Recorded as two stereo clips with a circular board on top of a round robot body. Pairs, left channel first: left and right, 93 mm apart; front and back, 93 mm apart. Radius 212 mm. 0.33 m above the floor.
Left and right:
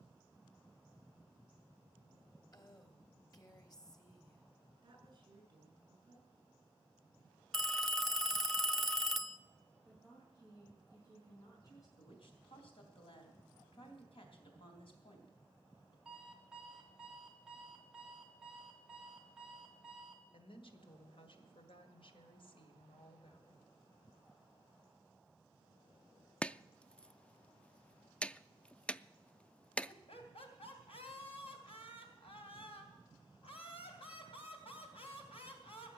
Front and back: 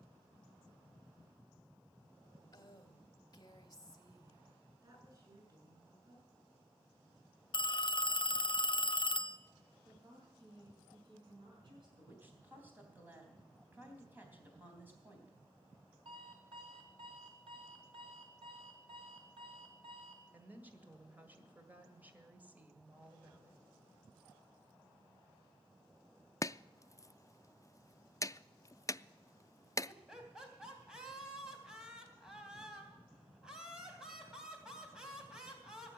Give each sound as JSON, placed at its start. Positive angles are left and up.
{"t": 2.5, "sound": "a woman speaking", "azimuth_deg": 45, "distance_m": 2.0}
{"t": 4.8, "sound": "a woman speaking", "azimuth_deg": -135, "distance_m": 8.0}
{"t": 7.5, "sound": "a phone ringing", "azimuth_deg": 5, "distance_m": 0.9}
{"t": 9.8, "sound": "a woman speaking", "azimuth_deg": 145, "distance_m": 4.5}
{"t": 12.0, "sound": "a woman speaking", "azimuth_deg": 110, "distance_m": 3.5}
{"t": 16.1, "sound": "an alarm clock", "azimuth_deg": -170, "distance_m": 3.0}
{"t": 20.3, "sound": "a woman speaking", "azimuth_deg": 110, "distance_m": 2.0}
{"t": 26.4, "sound": "chopping", "azimuth_deg": 20, "distance_m": 0.5}
{"t": 29.9, "sound": "laughter", "azimuth_deg": 95, "distance_m": 3.5}